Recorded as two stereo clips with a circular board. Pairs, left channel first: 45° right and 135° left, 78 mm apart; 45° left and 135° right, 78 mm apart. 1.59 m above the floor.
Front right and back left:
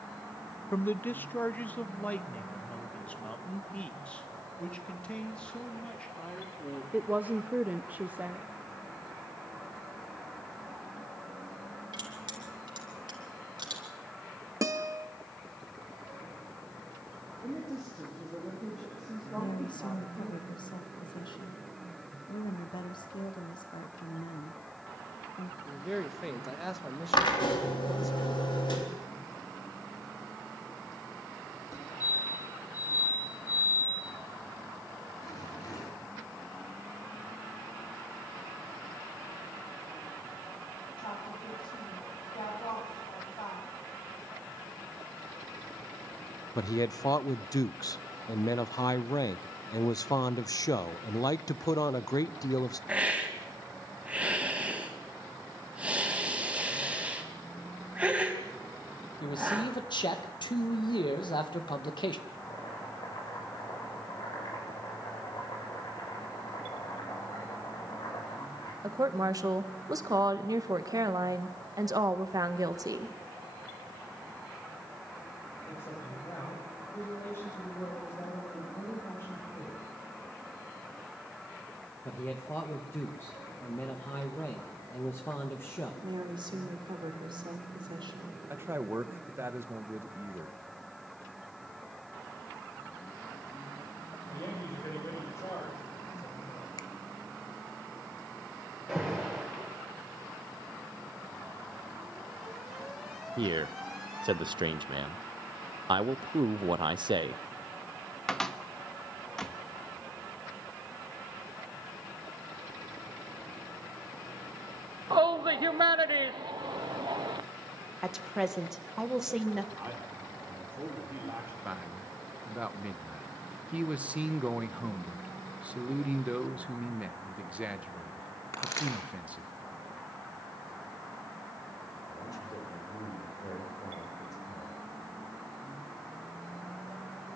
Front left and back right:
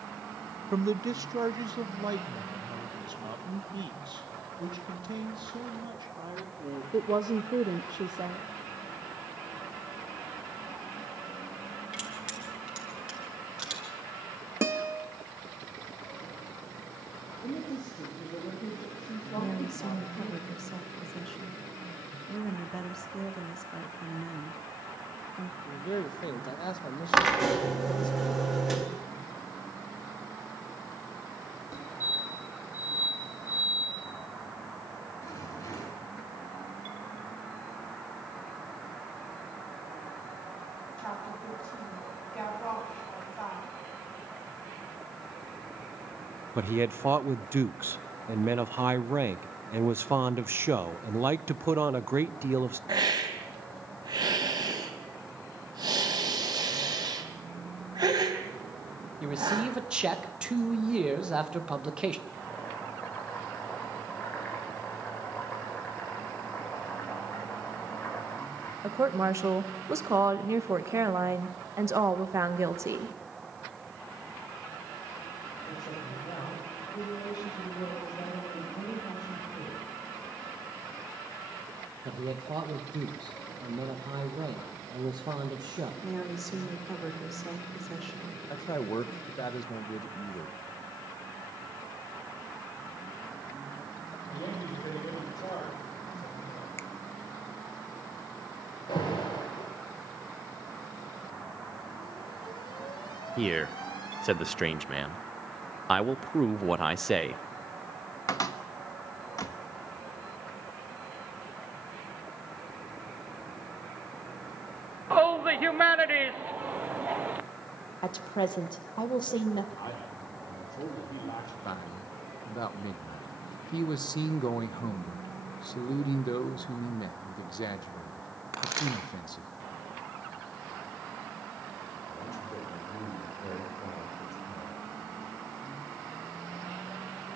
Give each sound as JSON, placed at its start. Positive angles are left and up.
{"t": 0.7, "sound": "a man speaking", "azimuth_deg": -95, "distance_m": 0.5}
{"t": 6.9, "sound": "a woman speaking", "azimuth_deg": -155, "distance_m": 0.8}
{"t": 11.9, "sound": "crushing", "azimuth_deg": 150, "distance_m": 4.5}
{"t": 14.6, "sound": "a guitar", "azimuth_deg": 175, "distance_m": 1.6}
{"t": 17.4, "sound": "a woman speaking", "azimuth_deg": 55, "distance_m": 3.5}
{"t": 19.4, "sound": "a woman speaking", "azimuth_deg": -35, "distance_m": 1.4}
{"t": 25.6, "sound": "a man speaking", "azimuth_deg": 50, "distance_m": 1.4}
{"t": 27.1, "sound": "a drill", "azimuth_deg": -45, "distance_m": 4.0}
{"t": 31.7, "sound": "a fire alarm", "azimuth_deg": 5, "distance_m": 6.0}
{"t": 35.2, "sound": "a rattle", "azimuth_deg": -5, "distance_m": 9.0}
{"t": 41.0, "sound": "a woman speaking", "azimuth_deg": -30, "distance_m": 9.5}
{"t": 46.5, "sound": "a man speaking", "azimuth_deg": -75, "distance_m": 0.5}
{"t": 52.9, "sound": "a hiss", "azimuth_deg": -150, "distance_m": 3.0}
{"t": 59.2, "sound": "a man speaking", "azimuth_deg": -55, "distance_m": 2.0}
{"t": 62.3, "sound": "boiling", "azimuth_deg": -20, "distance_m": 7.5}
{"t": 68.8, "sound": "a woman speaking", "azimuth_deg": 175, "distance_m": 1.7}
{"t": 75.7, "sound": "a woman speaking", "azimuth_deg": 10, "distance_m": 7.5}
{"t": 82.0, "sound": "a man speaking", "azimuth_deg": -105, "distance_m": 2.0}
{"t": 86.0, "sound": "a woman speaking", "azimuth_deg": 135, "distance_m": 4.0}
{"t": 88.5, "sound": "a man speaking", "azimuth_deg": 80, "distance_m": 1.4}
{"t": 94.3, "sound": "a man speaking", "azimuth_deg": 5, "distance_m": 9.0}
{"t": 96.8, "sound": "a finger snap", "azimuth_deg": -10, "distance_m": 0.8}
{"t": 98.9, "sound": "an alarm", "azimuth_deg": 50, "distance_m": 9.5}
{"t": 103.4, "sound": "a man speaking", "azimuth_deg": 130, "distance_m": 0.7}
{"t": 108.3, "sound": "a cupboard door", "azimuth_deg": 40, "distance_m": 1.1}
{"t": 115.1, "sound": "a shout", "azimuth_deg": 160, "distance_m": 0.9}
{"t": 118.0, "sound": "a woman speaking", "azimuth_deg": 55, "distance_m": 1.9}
{"t": 119.8, "sound": "a man speaking", "azimuth_deg": 75, "distance_m": 5.5}
{"t": 121.7, "sound": "a man speaking", "azimuth_deg": 65, "distance_m": 1.1}
{"t": 128.5, "sound": "a pop", "azimuth_deg": -85, "distance_m": 7.0}
{"t": 132.1, "sound": "a man speaking", "azimuth_deg": 0, "distance_m": 7.0}